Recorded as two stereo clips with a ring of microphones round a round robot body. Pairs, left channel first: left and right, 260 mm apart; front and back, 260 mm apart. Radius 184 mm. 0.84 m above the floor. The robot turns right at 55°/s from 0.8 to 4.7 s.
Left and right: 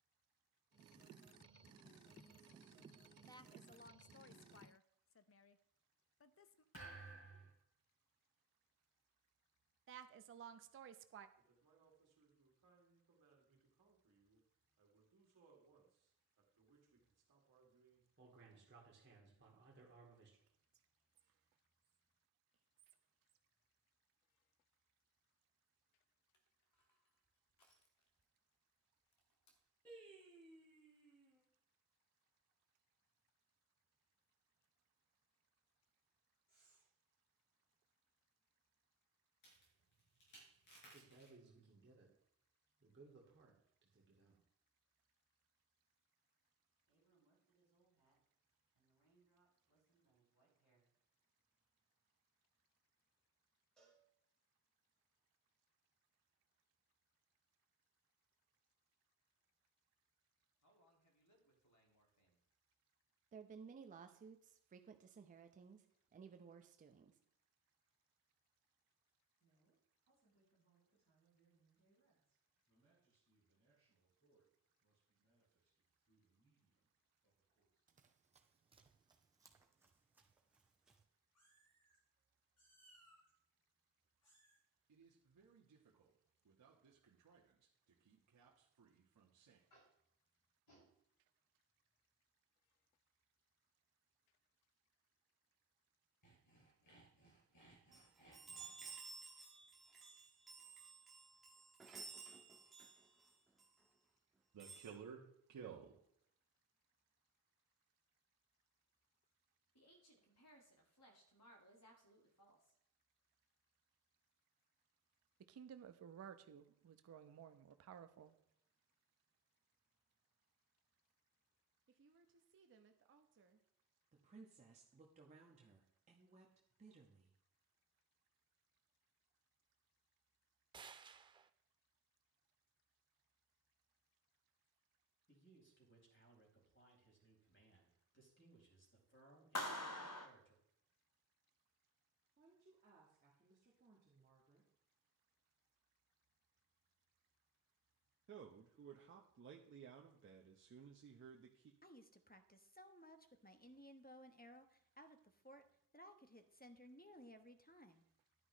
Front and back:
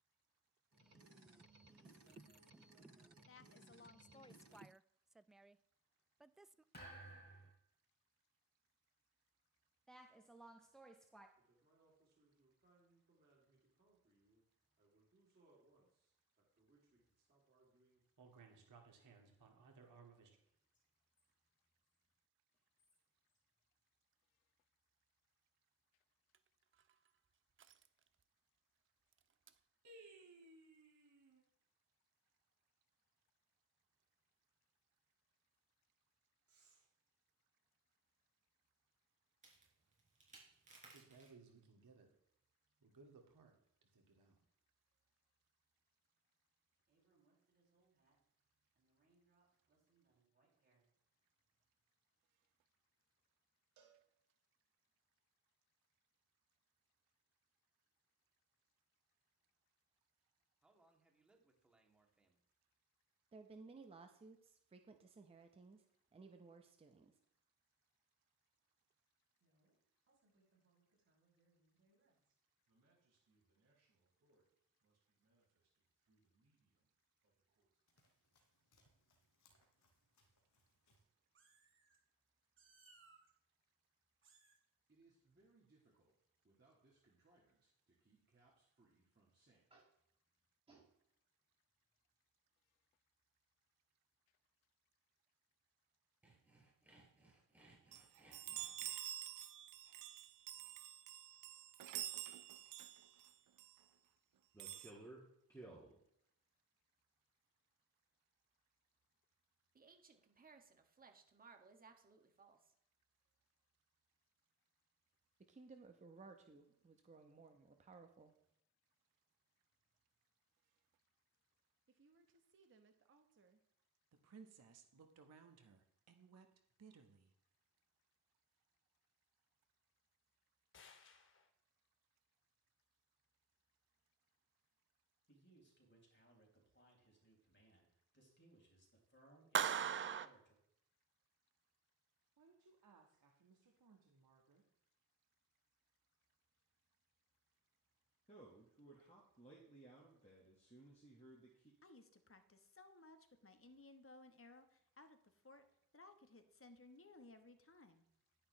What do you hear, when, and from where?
3.3 s a woman speaking: 15° left, 0.5 m; by 6.6 s 90° left, 0.5 m
6.7 s a thud: 55° left, 4.5 m
9.9 s a woman speaking: 85° right, 0.8 m
11.4 s a man speaking: 120° right, 2 m
18.2 s a man speaking: 150° right, 1.9 m
20.5 s whispering: 65° right, 1.2 m
26.3 s crushing: 135° left, 0.8 m
29.9 s singing: 175° left, 3.5 m
36.5 s breathing: 150° left, 6.5 m
39.4 s a crack: 115° left, 4.5 m
40.8 s a man speaking: 150° right, 1.9 m
46.9 s a man speaking: 130° left, 6 m
53.8 s a cowbell: straight behind, 2.0 m
60.6 s a man speaking: 95° left, 2.5 m
63.3 s a woman speaking: 125° right, 0.7 m
69.4 s a woman speaking: 145° left, 6.5 m
72.7 s a man speaking: 160° left, 5.5 m
77.9 s running footsteps: 35° right, 1.4 m; by 81.0 s straight ahead, 2.5 m
81.3 s a cat meowing: 140° left, 2.5 m
84.9 s a man speaking: 115° right, 1.3 m
89.7 s tapping: 110° left, 5.5 m
96.2 s sawing: 95° left, 5 m
97.9 s a chime: straight behind, 0.8 m
104.5 s a man speaking: 80° right, 1.3 m
109.8 s a woman speaking: 125° left, 1.7 m
115.4 s a woman speaking: 115° right, 0.6 m
121.9 s a woman speaking: 135° right, 0.7 m
124.1 s a woman speaking: 160° right, 1.1 m
130.7 s a gunshot: 20° right, 0.6 m
135.3 s a man speaking: 45° left, 4.5 m
139.6 s a clap: 135° left, 0.7 m
142.4 s a woman speaking: 160° right, 1.2 m
148.3 s a man speaking: 65° right, 1.0 m
151.8 s a woman speaking: 35° left, 1.1 m